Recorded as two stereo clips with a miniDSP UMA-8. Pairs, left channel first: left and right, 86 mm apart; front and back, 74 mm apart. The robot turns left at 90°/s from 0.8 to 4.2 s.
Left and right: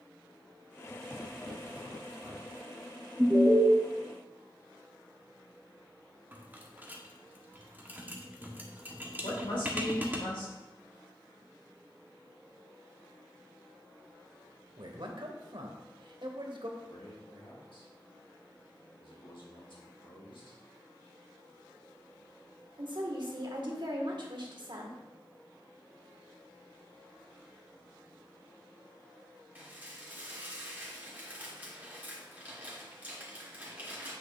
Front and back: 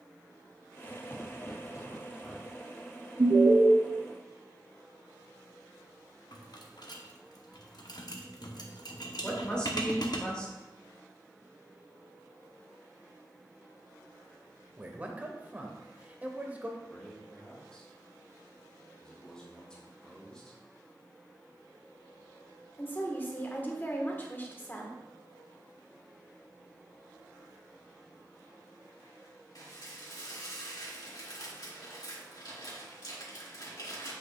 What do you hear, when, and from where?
0.8 s footsteps: 65° left, 1.9 m; by 2.6 s 100° right, 2.5 m
3.2 s an alarm: 160° right, 1.6 m; by 3.6 s 160° left, 1.6 m
6.3 s a rattle: 20° right, 0.8 m
9.2 s a woman speaking: 80° left, 1.9 m
14.8 s a man speaking: 110° right, 1.0 m
16.8 s a man speaking: 80° left, 1.7 m
22.8 s a woman speaking: 65° right, 1.3 m
29.6 s dishes clattering: 20° right, 1.9 m